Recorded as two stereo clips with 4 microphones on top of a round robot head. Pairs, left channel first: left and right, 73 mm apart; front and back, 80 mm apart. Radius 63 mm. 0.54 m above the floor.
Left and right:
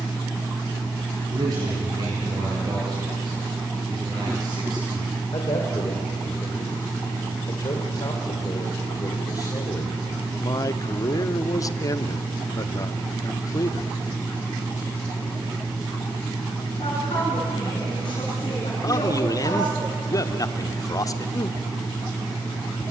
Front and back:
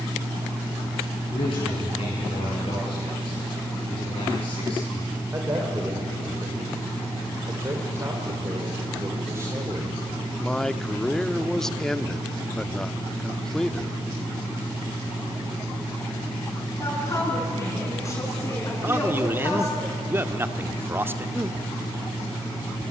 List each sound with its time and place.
1.3 s a man speaking: 40° right, 9.5 m
5.3 s a man speaking: 125° left, 2.5 m
10.4 s a man speaking: 80° left, 1.0 m
16.8 s a woman speaking: 50° left, 7 m
18.8 s a man speaking: 120° left, 1.0 m